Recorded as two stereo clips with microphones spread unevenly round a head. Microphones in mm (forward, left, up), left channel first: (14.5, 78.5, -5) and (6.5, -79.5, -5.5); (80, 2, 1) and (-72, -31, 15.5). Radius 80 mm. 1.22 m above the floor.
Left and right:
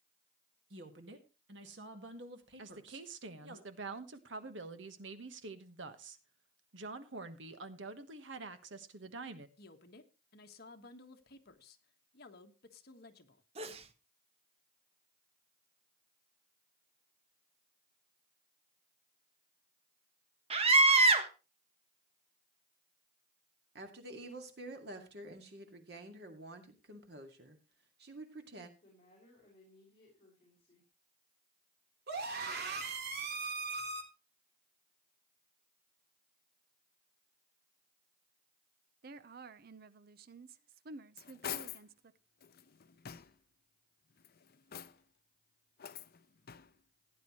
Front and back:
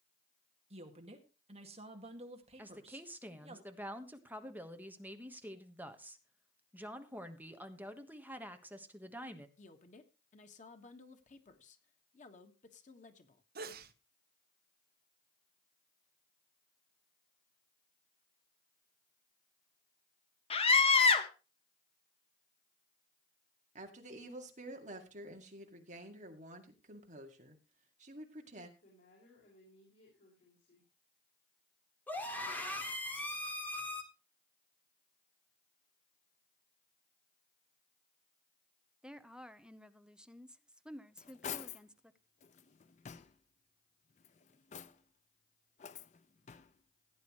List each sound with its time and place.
0.7 s a woman speaking: 115° right, 2 m
2.6 s a woman speaking: 85° right, 1.3 m
9.6 s a woman speaking: 60° left, 1.5 m
13.6 s a sneeze: 145° right, 1.0 m
20.5 s a scream: 40° right, 1.6 m
23.8 s a woman speaking: 125° right, 2 m
28.8 s a woman speaking: 25° left, 6 m
32.1 s a scream: 65° right, 3 m
39.0 s a woman speaking: 80° right, 0.7 m
41.2 s cutlery clinking: 65° left, 0.6 m